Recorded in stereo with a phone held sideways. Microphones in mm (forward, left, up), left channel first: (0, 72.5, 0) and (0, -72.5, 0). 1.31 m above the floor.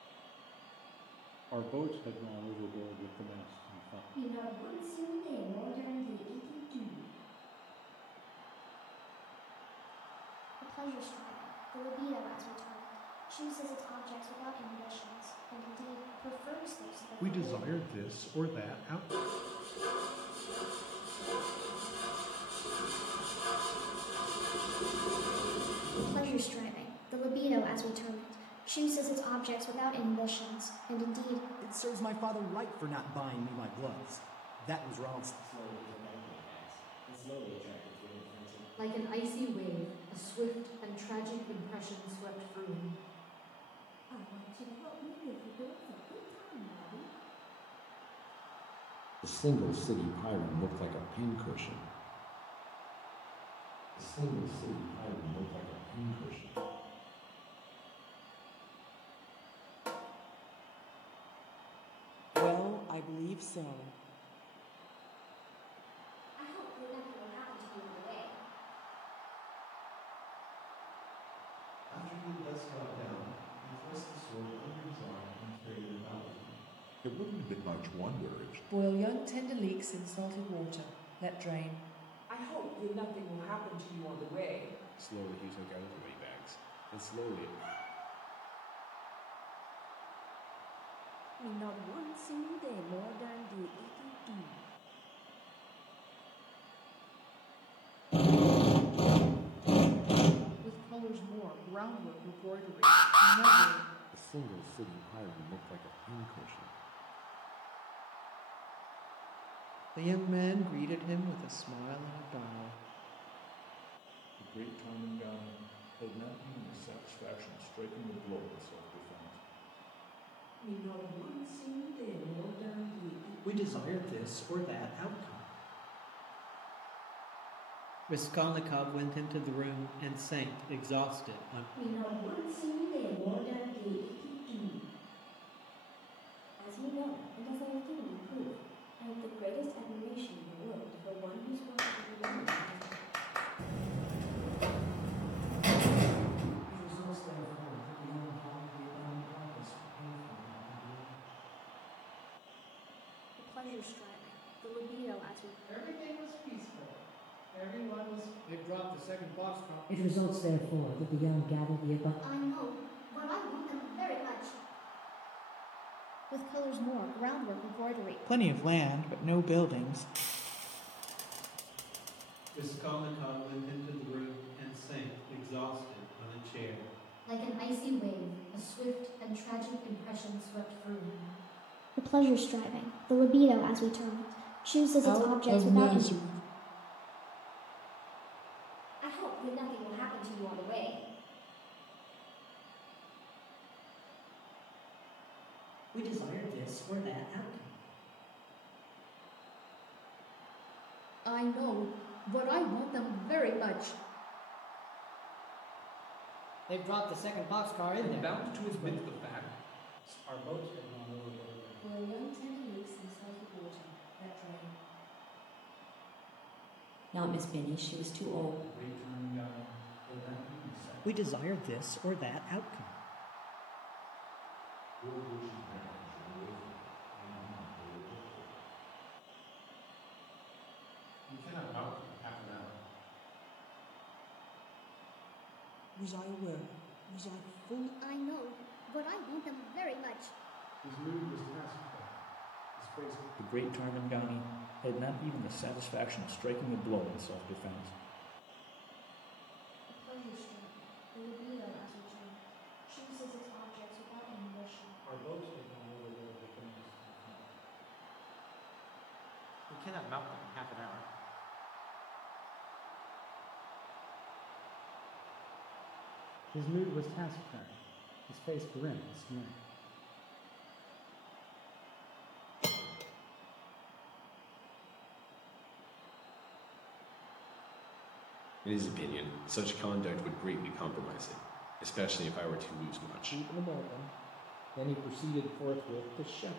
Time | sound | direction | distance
1.5 | a man speaking | 50° right (ahead or behind) | 0.6 m
4.1 | a woman speaking | 45° left (ahead or behind) | 5.5 m
10.6 | a woman speaking | 30° left (ahead or behind) | 2 m
17.2 | a man speaking | 10° left (ahead or behind) | 0.9 m
19.1 | dishes clattering | 50° left (ahead or behind) | 2.5 m
26.0 | a woman speaking | 70° left (ahead or behind) | 1.4 m
31.6 | a man speaking | 15° right (ahead or behind) | 0.8 m
35.4 | a man speaking | 45° left (ahead or behind) | 1.5 m
38.8 | a woman speaking | 10° right (ahead or behind) | 3.5 m
44.1 | a woman speaking | 25° left (ahead or behind) | 2.5 m
49.2 | a man speaking | 45° left (ahead or behind) | 1.0 m
54.0 | a man speaking | 80° left | 5 m
56.6 | a cupboard door | 10° right (ahead or behind) | 1.1 m
62.4 | a woman speaking | 45° left (ahead or behind) | 0.6 m
66.4 | a woman speaking | 60° left (ahead or behind) | 3.5 m
71.9 | a man speaking | 50° left (ahead or behind) | 6 m
77.0 | a man speaking | 65° right (ahead or behind) | 0.8 m
78.7 | a woman speaking | 70° right (ahead or behind) | 1.0 m
82.3 | a woman speaking | 15° right (ahead or behind) | 3 m
85.0 | a man speaking | 75° left (ahead or behind) | 0.9 m
87.6 | a cat meowing | 75° left (ahead or behind) | 5.5 m
91.4 | a woman speaking | 15° right (ahead or behind) | 0.9 m
98.1 | a drill | 40° left (ahead or behind) | 0.6 m
100.6 | a woman speaking | 5° right (ahead or behind) | 1.6 m
102.8 | an alarm | 30° left (ahead or behind) | 0.6 m
104.1 | a man speaking | 15° right (ahead or behind) | 0.7 m
110.0 | a woman speaking | 65° right (ahead or behind) | 0.6 m
114.4 | a man speaking | 75° left (ahead or behind) | 1.5 m
120.6 | a woman speaking | 60° left (ahead or behind) | 5.5 m
123.5 | a man speaking | 40° left (ahead or behind) | 1.7 m
128.1 | a man speaking | 75° right (ahead or behind) | 0.7 m
131.7 | a woman speaking | 75° left (ahead or behind) | 6.5 m
136.6 | a woman speaking | 40° left (ahead or behind) | 3 m
141.8 | a clap | 20° left (ahead or behind) | 1.6 m
143.6 | a buzzer | 60° right (ahead or behind) | 0.9 m
146.7 | a woman speaking | 80° left | 6 m
153.4 | a woman speaking | 15° left (ahead or behind) | 1.1 m
155.7 | a woman speaking | 65° left (ahead or behind) | 6 m
158.5 | a man speaking | 75° left (ahead or behind) | 1.8 m
159.9 | a woman speaking | 75° left (ahead or behind) | 0.9 m
162.2 | a woman speaking | 50° left (ahead or behind) | 4.5 m
166.3 | a woman speaking | 60° left (ahead or behind) | 0.7 m
168.3 | a woman speaking | 50° left (ahead or behind) | 0.5 m
170.2 | frying | 50° right (ahead or behind) | 0.7 m
172.5 | a man speaking | 80° left | 3.5 m
177.3 | a woman speaking | 70° left (ahead or behind) | 5 m
182.0 | a woman speaking | 45° right (ahead or behind) | 0.5 m
185.0 | a woman speaking | 35° left (ahead or behind) | 0.8 m
189.0 | a woman speaking | 55° left (ahead or behind) | 2.5 m
195.9 | a man speaking | 45° right (ahead or behind) | 2.5 m
201.2 | a woman speaking | 85° left | 1.1 m
206.7 | a man speaking | 45° left (ahead or behind) | 1.2 m
208.0 | a man speaking | centre (ahead or behind) | 2 m
210.3 | a man speaking | 5° left (ahead or behind) | 4 m
211.8 | a woman speaking | 50° left (ahead or behind) | 5.5 m
217.1 | a woman speaking | 45° right (ahead or behind) | 1.5 m
218.6 | a man speaking | 65° left (ahead or behind) | 6.5 m
221.1 | a man speaking | 60° left (ahead or behind) | 0.5 m
225.0 | a man speaking | 75° left (ahead or behind) | 4.5 m
231.3 | a man speaking | 50° left (ahead or behind) | 6.5 m
236.0 | a woman speaking | 40° left (ahead or behind) | 0.8 m
238.0 | a woman speaking | 75° left (ahead or behind) | 0.6 m
240.8 | a man speaking | 35° left (ahead or behind) | 3.5 m
243.4 | a man speaking | 75° left (ahead or behind) | 0.9 m
249.9 | a woman speaking | 65° left (ahead or behind) | 1.5 m
255.1 | a man speaking | 55° left (ahead or behind) | 4 m
259.7 | a man speaking | 5° right (ahead or behind) | 1.3 m
266.5 | a man speaking | 30° left (ahead or behind) | 0.6 m
272.6 | a bell | 50° left (ahead or behind) | 0.8 m
278.6 | a man speaking | 5° left (ahead or behind) | 1.1 m
283.3 | a man speaking | 35° left (ahead or behind) | 0.6 m